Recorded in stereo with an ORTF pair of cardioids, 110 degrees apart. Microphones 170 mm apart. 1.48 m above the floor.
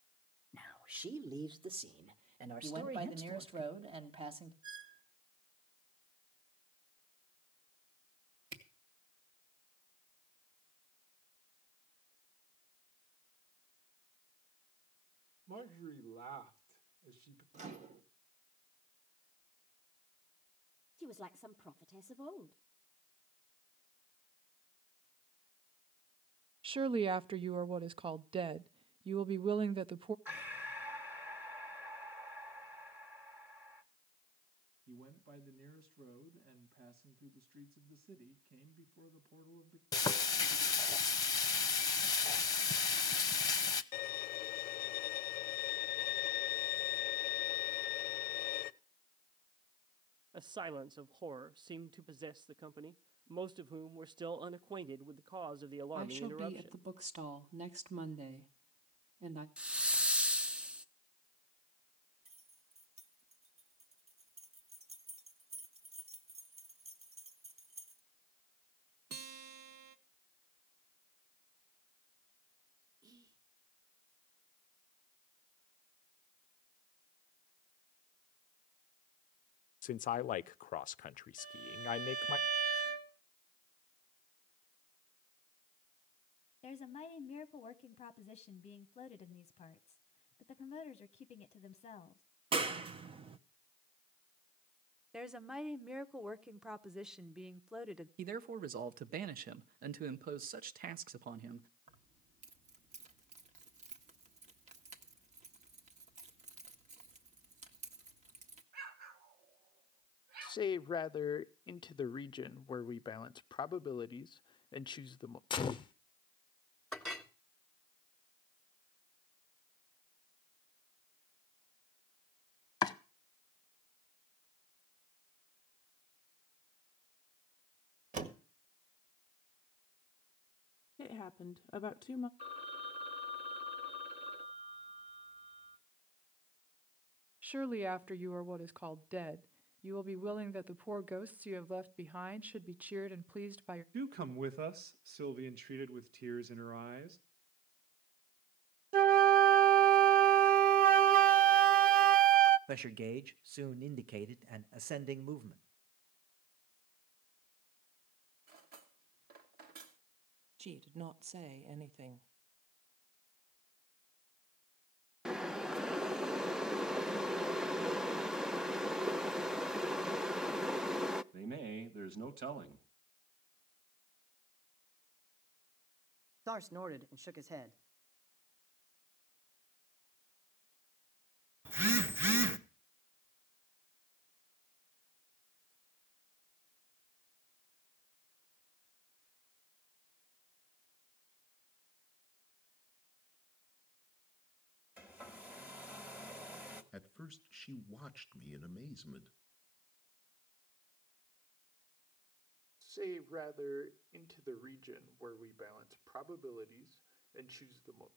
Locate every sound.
0.5 s a man speaking: 5° left, 1.5 m; by 3.6 s 70° right, 2 m
2.6 s a man speaking: 35° right, 1.7 m
4.6 s a squeak: 25° right, 1.4 m
8.5 s a camera shutter: 65° right, 1.9 m
15.5 s a man speaking: 65° right, 1.8 m
17.5 s a microwave: 45° right, 1.5 m
21.0 s a woman speaking: 5° right, 0.8 m
26.6 s a woman speaking: 30° right, 0.5 m
30.2 s breathing: 10° right, 1.5 m
34.9 s a man speaking: 70° right, 2 m
39.9 s frying: 20° left, 0.9 m
43.9 s a violin: 60° left, 0.7 m
50.3 s a man speaking: 25° right, 0.6 m
56.0 s a woman speaking: 45° right, 1.4 m
59.6 s a hiss: 5° right, 0.6 m
62.2 s keys jangling: 40° right, 1.5 m
69.1 s a guitar: 65° right, 1.0 m
73.0 s whispering: 20° right, 1.4 m
79.8 s a man speaking: 50° left, 0.6 m
81.4 s a violin: 55° right, 1.2 m
86.6 s a woman speaking: 40° left, 0.8 m
92.5 s a clap: 35° right, 0.8 m
95.1 s a woman speaking: 5° right, 0.9 m
98.2 s a man speaking: 60° right, 0.8 m
101.9 s keys jangling: 45° right, 1.4 m
108.7 s an explosion: 70° right, 2 m
110.4 s a man speaking: 30° left, 0.6 m
115.5 s a gunshot: 30° left, 0.7 m
116.9 s a clink: 5° left, 1.6 m
122.8 s chopping: 20° left, 1.0 m
128.1 s a door slam: 50° right, 1.7 m
131.0 s a woman speaking: 25° left, 0.6 m
132.4 s a phone ringing: 50° right, 1.8 m
137.4 s a woman speaking: 10° right, 0.7 m
143.9 s a man speaking: 70° right, 1.3 m
148.9 s a flute: 55° right, 0.5 m
152.7 s a man speaking: 65° right, 0.7 m
158.5 s cutlery clinking: 70° right, 1.7 m
160.6 s a woman speaking: 40° right, 0.7 m
165.2 s boiling: 5° right, 0.5 m
171.3 s a man speaking: 65° right, 2.0 m
176.5 s a man speaking: 20° right, 0.8 m
181.7 s a phone buzzing: 15° right, 1.0 m
195.0 s a hair dryer: 10° right, 1.6 m
196.9 s a man speaking: straight ahead, 1.7 m
202.8 s a man speaking: 20° right, 1.4 m